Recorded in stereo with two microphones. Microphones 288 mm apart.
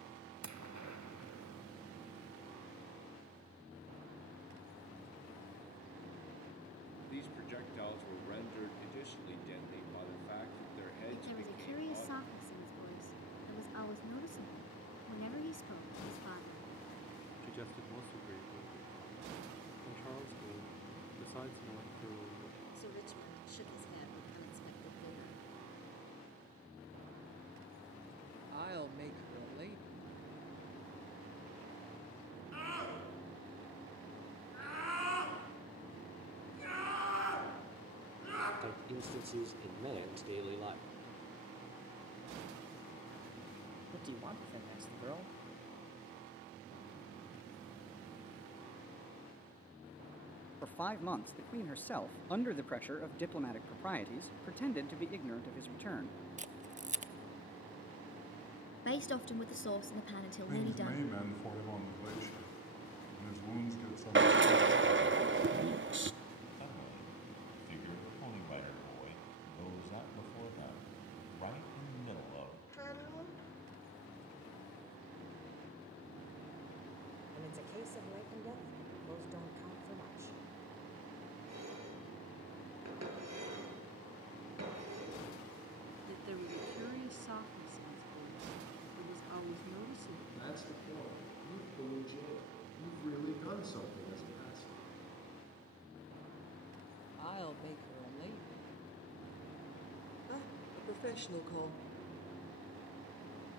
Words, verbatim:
These projectiles were rendered additionally deadly by the fact that their heads became... There was a curious softness in his voice that was always noticeable whenever he spoke to his father. Suggested most agreeably. And Charles Gould, besides knowing thoroughly what... Sir Richmond shook his head with unexpected vigor. I'll make her a lady. Of instances in man's daily life. What do you want with him? Asked the girl. For five months, the Queen herself, under the pressure of diplomatic proprieties, pretended to be ignorant of his return. Based often with the sauce in the pan until nearly done. Things may mend for him on the glacier, and his wounds get some... by her boy goes out before them, right in the middle of Honey. And it's a case of life and death. Those don't count for much. That there was a curious softness in his voice that was always noticeable. That's the point. You've been in jail. You've really done something as a master. I'll make her a lady. Ah, a professional call.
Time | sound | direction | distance
0.4 | a gunshot | 75° right (ahead or behind) | 1.1 m
7.1 | a man speaking | 35° left (ahead or behind) | 1.5 m
11.1 | a woman speaking | 60° left (ahead or behind) | 0.9 m
17.4 | a man speaking | 5° left (ahead or behind) | 1.1 m
22.8 | a woman speaking | 50° left (ahead or behind) | 1.9 m
28.5 | a woman speaking | 35° right (ahead or behind) | 0.7 m
32.5 | a scream | 65° left (ahead or behind) | 8.5 m
38.6 | a man speaking | 20° right (ahead or behind) | 1.9 m
43.9 | a man speaking | 15° right (ahead or behind) | 0.9 m
50.6 | a man speaking | 5° left (ahead or behind) | 0.6 m
56.4 | a camera shutter | 25° right (ahead or behind) | 0.9 m
58.9 | a woman speaking | 40° left (ahead or behind) | 0.7 m
60.5 | a man speaking | 10° left (ahead or behind) | 4.5 m
64.2 | a drill | 40° right (ahead or behind) | 0.8 m
66.6 | a man speaking | 25° left (ahead or behind) | 3.5 m
72.7 | a child speaking | 10° left (ahead or behind) | 1.3 m
77.3 | a woman speaking | 10° right (ahead or behind) | 2.5 m
81.5 | dishes clattering | 60° right (ahead or behind) | 9.5 m
86.1 | a woman speaking | 55° right (ahead or behind) | 1.1 m
90.3 | a man speaking | 15° left (ahead or behind) | 6.5 m
97.2 | a woman speaking | 20° left (ahead or behind) | 0.7 m
100.3 | a woman speaking | 40° left (ahead or behind) | 1.8 m